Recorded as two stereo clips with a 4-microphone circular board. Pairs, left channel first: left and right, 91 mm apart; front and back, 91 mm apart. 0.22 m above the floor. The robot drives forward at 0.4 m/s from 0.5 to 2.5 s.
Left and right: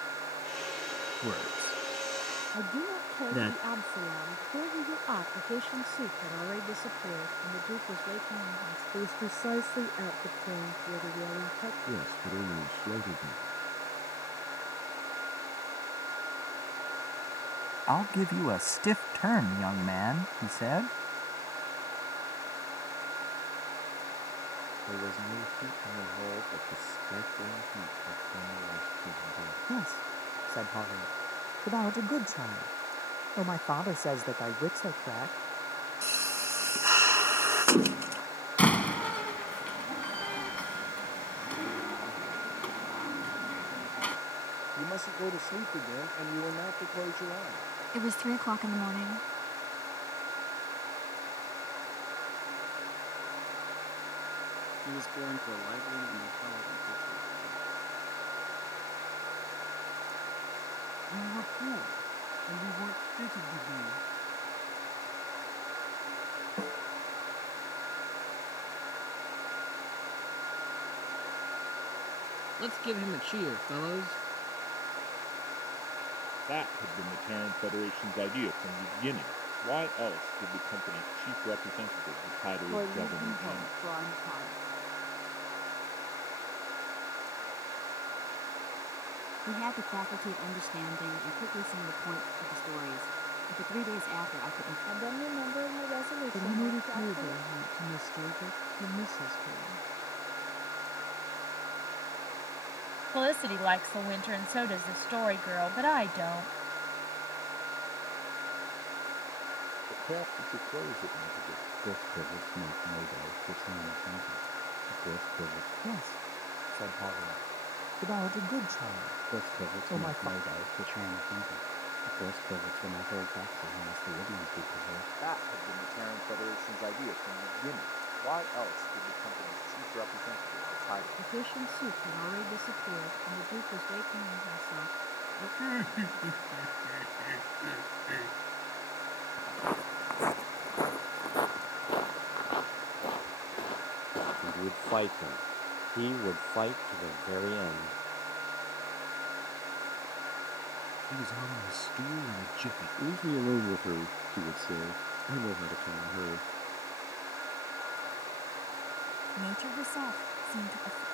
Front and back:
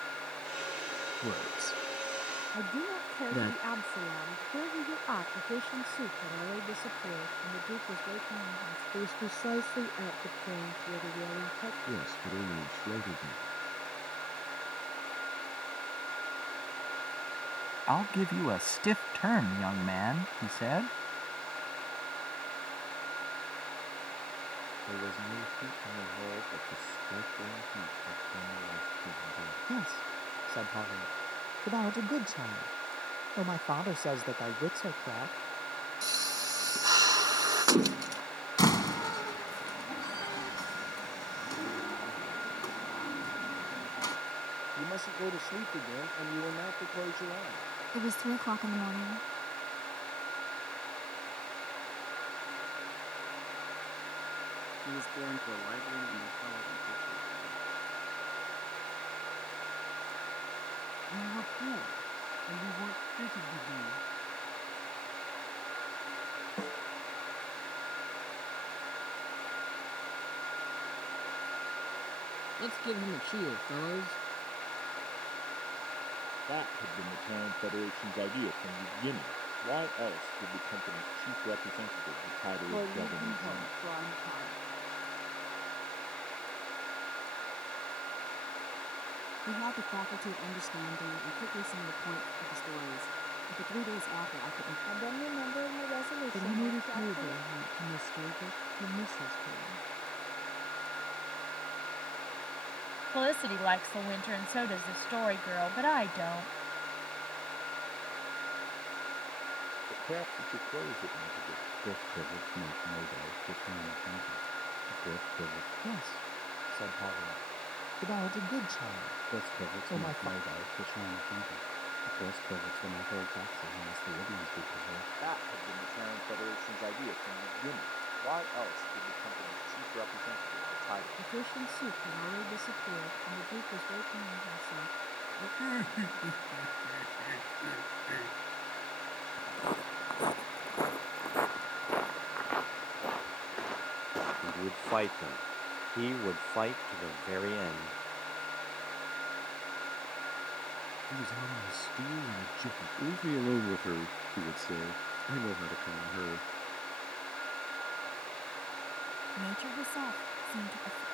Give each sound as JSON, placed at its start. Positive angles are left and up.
{"t": 1.2, "sound": "a man speaking", "azimuth_deg": -20}
{"t": 2.5, "sound": "a woman speaking", "azimuth_deg": -65}
{"t": 5.3, "sound": "a woman speaking", "azimuth_deg": -170}
{"t": 8.9, "sound": "a woman speaking", "azimuth_deg": 35}
{"t": 11.9, "sound": "a man speaking", "azimuth_deg": -35}
{"t": 17.9, "sound": "a man speaking", "azimuth_deg": 65}
{"t": 24.9, "sound": "a man speaking", "azimuth_deg": 180}
{"t": 29.7, "sound": "a man speaking", "azimuth_deg": 150}
{"t": 36.0, "sound": "a pop", "azimuth_deg": -145}
{"t": 38.6, "sound": "a door slam", "azimuth_deg": 20}
{"t": 44.8, "sound": "a man speaking", "azimuth_deg": 145}
{"t": 47.9, "sound": "a woman speaking", "azimuth_deg": -170}
{"t": 54.9, "sound": "a man speaking", "azimuth_deg": 60}
{"t": 61.1, "sound": "a woman speaking", "azimuth_deg": 65}
{"t": 66.6, "sound": "a snare drum", "azimuth_deg": -50}
{"t": 72.6, "sound": "a man speaking", "azimuth_deg": -10}
{"t": 76.5, "sound": "a man speaking", "azimuth_deg": 165}
{"t": 82.7, "sound": "a woman speaking", "azimuth_deg": -155}
{"t": 89.5, "sound": "a woman speaking", "azimuth_deg": -20}
{"t": 94.9, "sound": "a woman speaking", "azimuth_deg": -45}
{"t": 96.3, "sound": "a woman speaking", "azimuth_deg": 125}
{"t": 103.1, "sound": "a woman speaking", "azimuth_deg": -45}
{"t": 109.9, "sound": "a man speaking", "azimuth_deg": -85}
{"t": 111.8, "sound": "a man speaking", "azimuth_deg": -65}
{"t": 115.8, "sound": "a man speaking", "azimuth_deg": -30}
{"t": 119.3, "sound": "a man speaking", "azimuth_deg": -15}
{"t": 125.2, "sound": "a man speaking", "azimuth_deg": 140}
{"t": 131.2, "sound": "a woman speaking", "azimuth_deg": 15}
{"t": 135.6, "sound": "laughter", "azimuth_deg": -30}
{"t": 139.4, "sound": "footsteps", "azimuth_deg": 10}
{"t": 144.4, "sound": "a man speaking", "azimuth_deg": 95}
{"t": 151.1, "sound": "a man speaking", "azimuth_deg": 10}
{"t": 153.0, "sound": "a man speaking", "azimuth_deg": -90}
{"t": 159.4, "sound": "a woman speaking", "azimuth_deg": -125}